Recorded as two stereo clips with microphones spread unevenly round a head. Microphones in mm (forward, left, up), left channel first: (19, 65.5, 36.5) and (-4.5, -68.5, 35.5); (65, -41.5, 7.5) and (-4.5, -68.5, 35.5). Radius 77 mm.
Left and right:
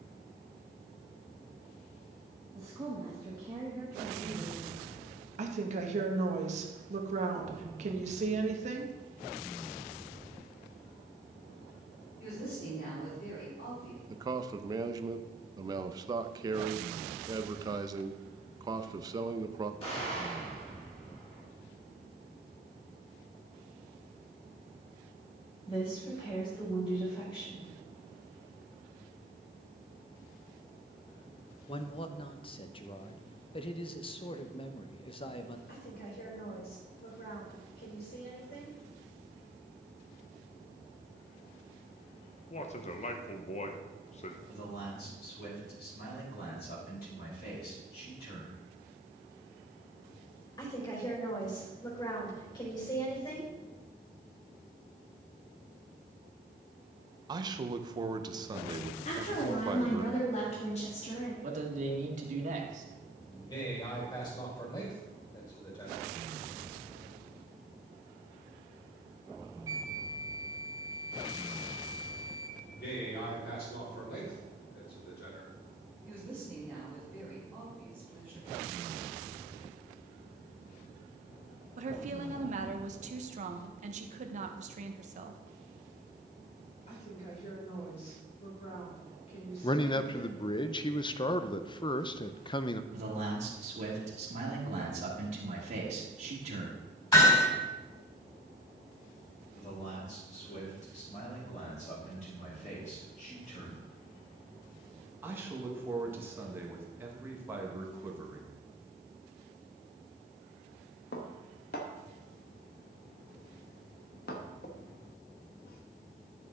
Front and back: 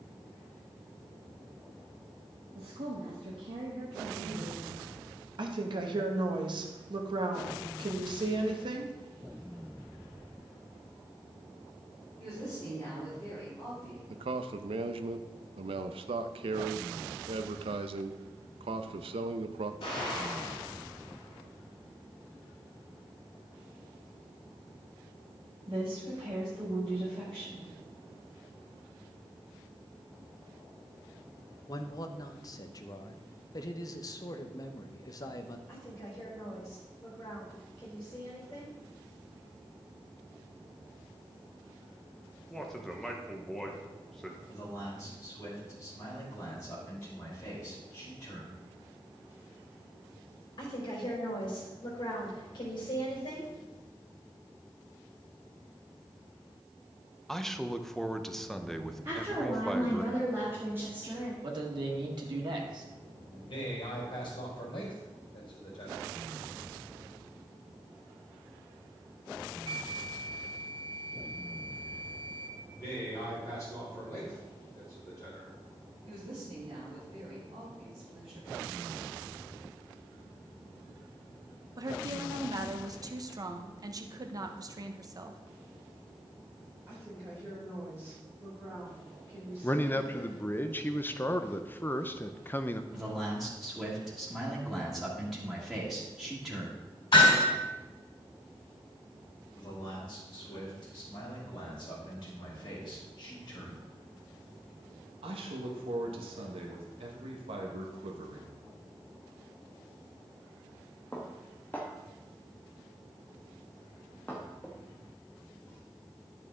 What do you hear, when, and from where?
2.5 s a woman speaking: 170° right, 1.2 m
5.4 s a woman speaking: 135° right, 1.4 m
12.2 s a woman speaking: 85° left, 4.5 m
14.1 s a man speaking: 165° right, 0.6 m
19.8 s an explosion: 30° left, 3.5 m
25.7 s a woman speaking: 140° left, 4.5 m
31.7 s a man speaking: 30° left, 0.8 m
35.7 s a woman speaking: 90° left, 5 m
42.5 s a man speaking: 90° left, 1.0 m
44.5 s a man speaking: 85° left, 4.5 m
50.6 s a woman speaking: 20° left, 4 m
57.3 s a man speaking: 45° right, 0.9 m
59.0 s a woman speaking: 125° left, 1.8 m
61.4 s a man speaking: 140° right, 1.8 m
63.3 s a man speaking: 20° left, 4 m
69.7 s a flute: 155° right, 0.7 m
72.6 s a man speaking: 80° left, 4.5 m
76.0 s a woman speaking: 160° left, 3 m
81.8 s a woman speaking: 115° right, 1.1 m
86.9 s a woman speaking: 125° left, 4 m
89.6 s a man speaking: 35° left, 0.5 m
92.9 s a man speaking: 70° right, 1.8 m
97.1 s hammering: 15° left, 4 m
99.5 s a man speaking: 45° left, 3.5 m
105.2 s a man speaking: 175° right, 1.3 m
111.1 s dishes clattering: 100° left, 0.9 m